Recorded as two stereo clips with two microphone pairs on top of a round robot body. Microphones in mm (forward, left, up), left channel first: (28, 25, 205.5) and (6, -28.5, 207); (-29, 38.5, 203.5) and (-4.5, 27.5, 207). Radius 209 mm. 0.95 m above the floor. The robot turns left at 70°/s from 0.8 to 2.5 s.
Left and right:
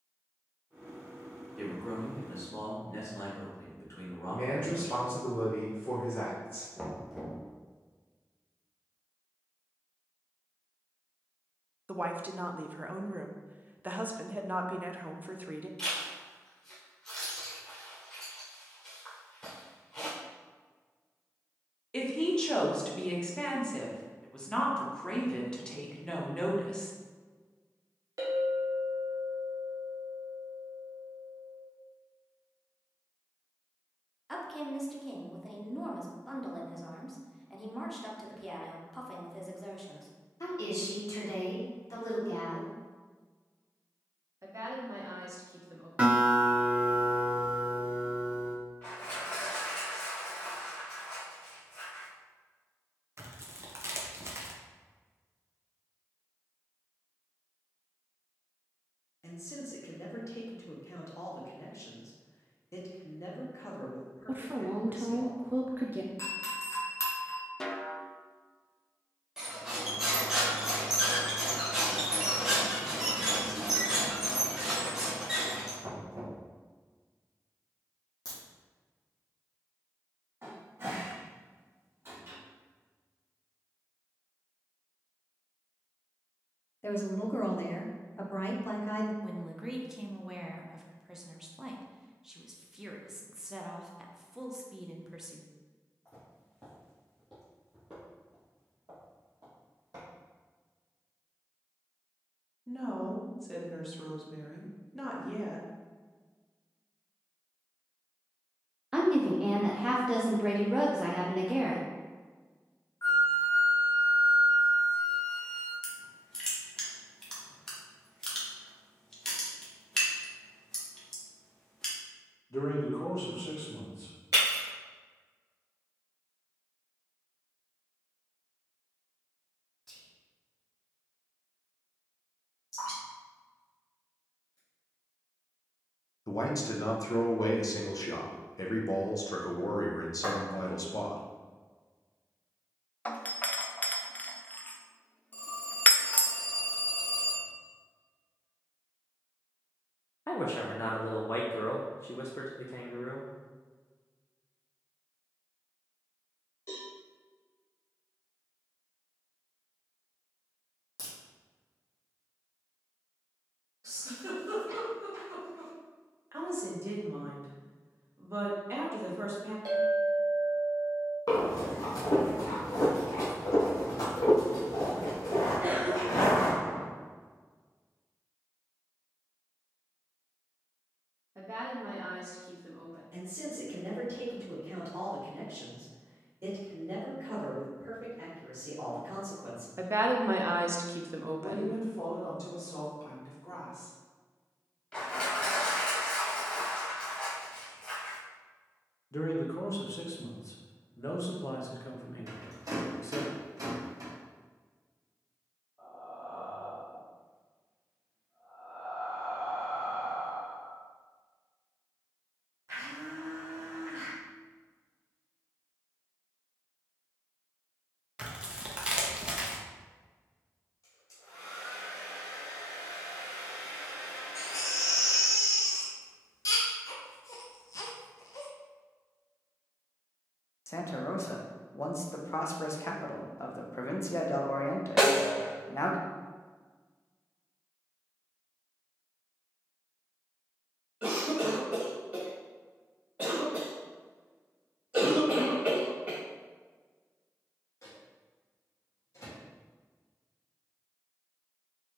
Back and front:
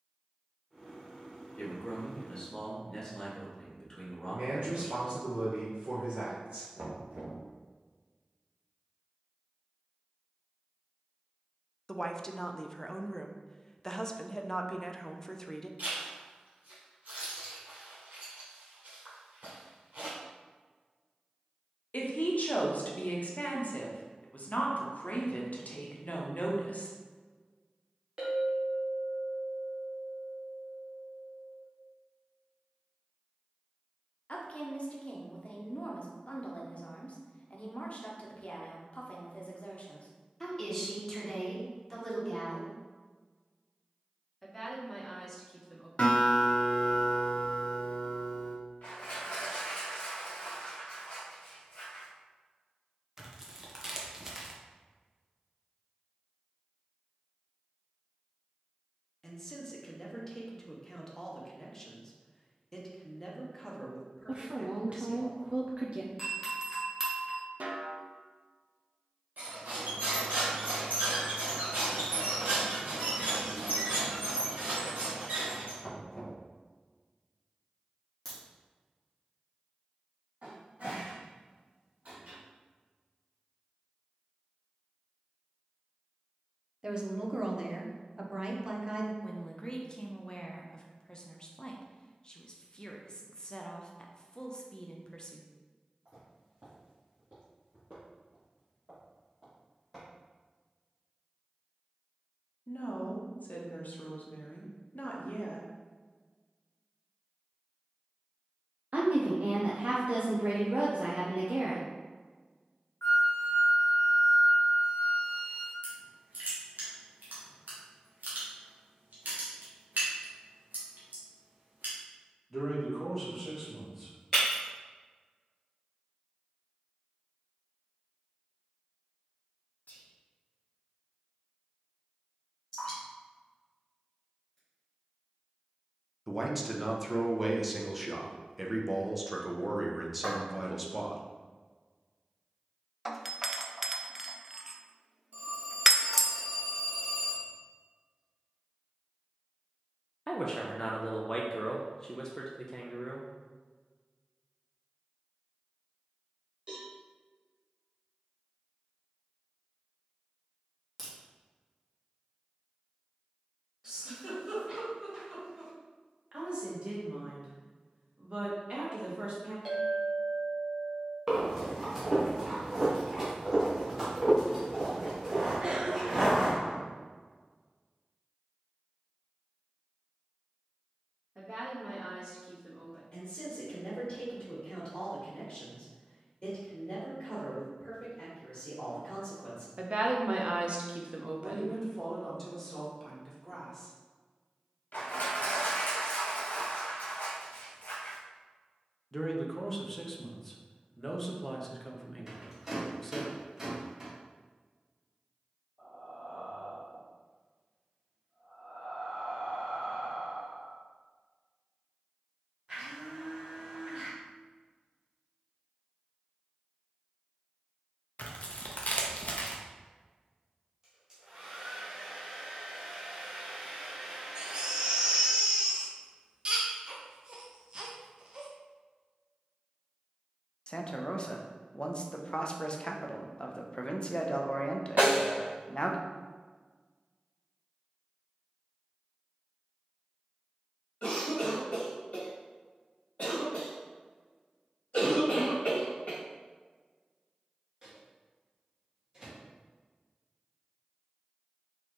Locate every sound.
1.6 s a man speaking: 155° left, 1.7 m; by 5.2 s 90° left, 1.7 m
4.3 s a man speaking: 15° left, 1.5 m
6.8 s knocking: 25° right, 1.0 m
11.9 s a woman speaking: 155° right, 0.6 m
15.8 s a zipper: 10° right, 1.6 m
21.9 s a woman speaking: 145° left, 1.0 m
28.2 s a clink: 85° right, 0.9 m
34.3 s a woman speaking: 155° left, 1.2 m
40.4 s a woman speaking: 80° left, 1.7 m
44.4 s a woman speaking: 130° right, 1.4 m
46.0 s a guitar: 175° right, 1.3 m
48.8 s crushing: 130° left, 0.7 m
53.2 s tearing paper: 100° right, 1.1 m
59.2 s a man speaking: 90° left, 1.3 m
64.3 s a woman speaking: 65° right, 0.7 m
66.2 s a doorbell: 55° left, 1.3 m
67.6 s a snare drum: 10° right, 0.8 m
69.4 s cutlery clinking: 30° right, 0.8 m
75.8 s knocking: 145° right, 1.0 m
78.2 s a crack: 75° left, 1.3 m
80.4 s a cupboard door: 65° right, 1.3 m
86.8 s a woman speaking: 40° left, 1.0 m
89.2 s a woman speaking: 170° left, 0.7 m
96.0 s footsteps: 10° left, 1.8 m; by 100.1 s 105° right, 1.8 m
102.7 s a woman speaking: 155° left, 0.9 m
108.9 s a woman speaking: 35° right, 0.8 m
113.0 s a flute: 115° left, 0.6 m
115.8 s crushing: 10° right, 1.0 m
122.5 s a man speaking: 75° left, 1.9 m
124.3 s breaking glass: 105° right, 1.0 m
129.9 s whispering: 150° left, 1.0 m
132.7 s dripping: 85° left, 1.4 m
136.3 s a man speaking: 65° left, 0.7 m
140.2 s footsteps: 45° right, 1.2 m
143.1 s a doorbell: 75° left, 0.7 m
145.3 s a phone ringing: 10° left, 0.7 m
150.3 s a man speaking: 95° left, 0.7 m
156.7 s a cowbell: 25° left, 0.8 m
161.0 s a crack: 60° left, 1.4 m
163.8 s a giggle: 95° right, 1.9 m
166.3 s a woman speaking: 70° right, 1.4 m
169.7 s a clink: 100° right, 0.6 m
171.3 s breathing: 50° left, 0.6 m
175.6 s a cough: 65° right, 0.8 m
181.3 s a woman speaking: 80° right, 1.4 m
183.1 s a man speaking: 155° right, 1.6 m
189.8 s a woman speaking: 70° right, 0.6 m
191.4 s a woman speaking: 80° left, 1.9 m
194.9 s crushing: 140° left, 1.2 m
199.1 s a man speaking: 85° left, 1.0 m
202.3 s a rattle: 95° right, 1.2 m
205.8 s breathing: 25° right, 0.5 m
212.7 s a blender: 80° right, 1.1 m
218.2 s tearing paper: 175° left, 0.8 m
220.8 s a hair dryer: 40° left, 0.6 m
224.3 s a baby crying: 40° left, 0.5 m
230.7 s a man speaking: 105° left, 0.7 m
235.0 s a snare drum: 30° right, 1.1 m
241.0 s a cough: 175° right, 1.5 m
247.8 s a microwave: 45° left, 1.8 m